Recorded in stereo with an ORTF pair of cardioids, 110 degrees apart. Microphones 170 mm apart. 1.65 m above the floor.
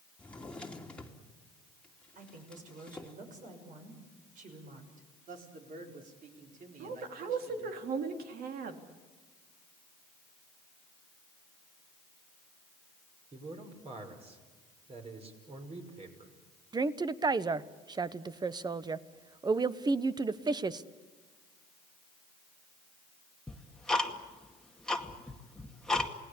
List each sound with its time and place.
0.2 s a drawer: 5° left, 2.5 m
2.1 s a woman speaking: 50° right, 6.5 m
5.3 s a man speaking: 50° right, 5 m
6.8 s a woman speaking: 65° right, 3.5 m
13.3 s a man speaking: 35° right, 5.5 m
16.7 s a woman speaking: 25° right, 1.1 m
23.5 s ticking: 5° left, 2 m